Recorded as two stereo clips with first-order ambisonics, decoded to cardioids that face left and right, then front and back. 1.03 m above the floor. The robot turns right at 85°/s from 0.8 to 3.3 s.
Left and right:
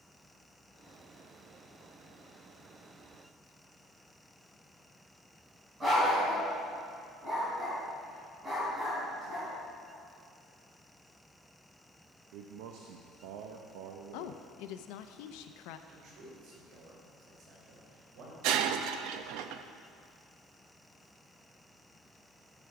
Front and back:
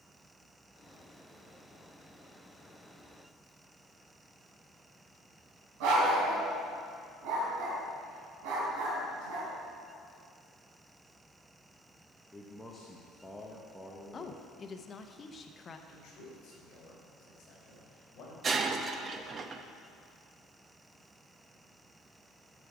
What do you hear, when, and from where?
5.8 s a dog barking: 165° right, 3 m
12.3 s a man speaking: 90° right, 0.8 m
14.1 s a woman speaking: 70° left, 0.6 m
15.9 s a man speaking: 55° right, 4 m
18.4 s breaking glass: 115° right, 0.5 m